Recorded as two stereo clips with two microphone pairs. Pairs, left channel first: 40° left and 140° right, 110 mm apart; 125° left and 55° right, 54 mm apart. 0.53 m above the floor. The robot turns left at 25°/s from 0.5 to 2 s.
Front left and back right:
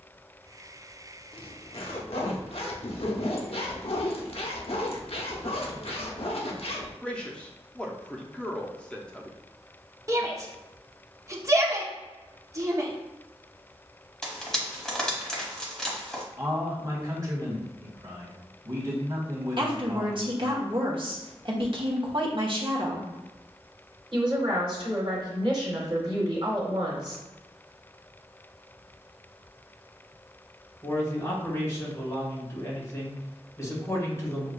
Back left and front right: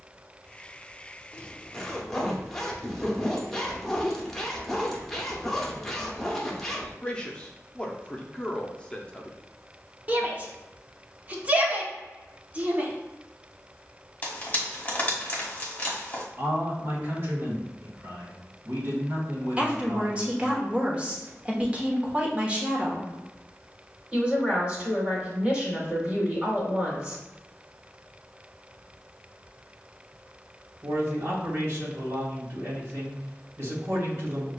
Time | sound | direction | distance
1.3 | a zipper | 60° left | 0.7 m
7.0 | a man speaking | 100° left | 0.7 m
10.1 | a shout | 95° right | 0.8 m
14.2 | frying | 125° left | 1.2 m
16.4 | a man speaking | 85° right | 1.5 m
19.6 | a woman speaking | 115° right | 1.0 m
24.1 | a woman speaking | 120° right | 2 m
30.8 | a man speaking | 20° right | 1.9 m